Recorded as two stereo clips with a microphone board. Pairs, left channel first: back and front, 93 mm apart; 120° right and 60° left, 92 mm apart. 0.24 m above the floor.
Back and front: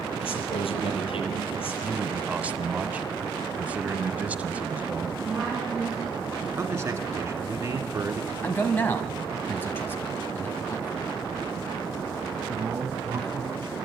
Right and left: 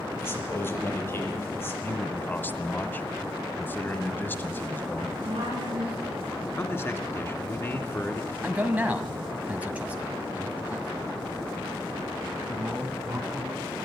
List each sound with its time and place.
0.2 s a man speaking: 175° left, 6 m
1.8 s a man speaking: 65° right, 1.3 m
5.2 s a woman speaking: 75° left, 8.5 m
6.6 s a man speaking: 60° right, 2.5 m
8.4 s a man speaking: 125° left, 1.9 m
12.5 s a man speaking: 15° left, 2.5 m